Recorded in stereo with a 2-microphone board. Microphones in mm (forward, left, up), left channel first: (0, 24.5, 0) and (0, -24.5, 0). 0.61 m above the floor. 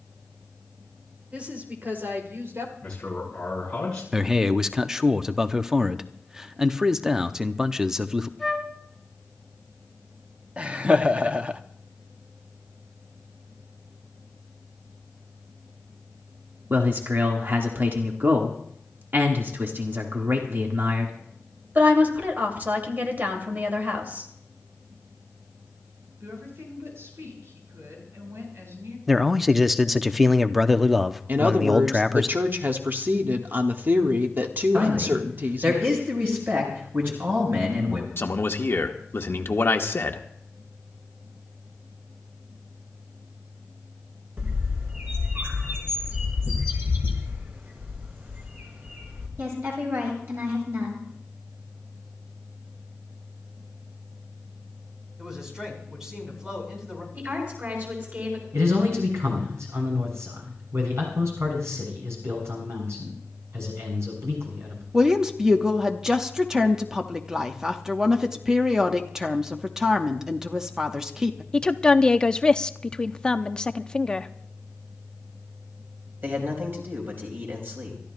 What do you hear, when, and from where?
1.3 s a woman speaking: 25° right (ahead or behind), 2.5 m; by 2.7 s 65° right (ahead or behind), 2.5 m
2.8 s a man speaking: 20° left (ahead or behind), 5.5 m
4.1 s a man speaking: 10° right (ahead or behind), 0.7 m
8.4 s a flute: centre (ahead or behind), 2.5 m
10.6 s laughter: 25° right (ahead or behind), 0.6 m
16.7 s a man speaking: 50° right (ahead or behind), 1.5 m
21.8 s a woman speaking: 40° right (ahead or behind), 2.5 m
26.2 s a woman speaking: 65° right (ahead or behind), 7 m
29.1 s a man speaking: 5° right (ahead or behind), 0.7 m
31.3 s a woman speaking: 40° right (ahead or behind), 1.3 m
34.7 s a man speaking: 50° right (ahead or behind), 4.5 m
38.2 s a man speaking: 55° left (ahead or behind), 1.2 m
44.4 s a bird: 50° right (ahead or behind), 4 m
49.4 s a woman speaking: 55° right (ahead or behind), 8 m
55.2 s a man speaking: 10° right (ahead or behind), 5 m
57.1 s a woman speaking: 40° right (ahead or behind), 7 m
58.5 s a man speaking: 75° right (ahead or behind), 7 m
64.9 s a woman speaking: 10° right (ahead or behind), 0.9 m
71.5 s a woman speaking: 20° left (ahead or behind), 0.6 m
76.2 s a man speaking: 45° right (ahead or behind), 4 m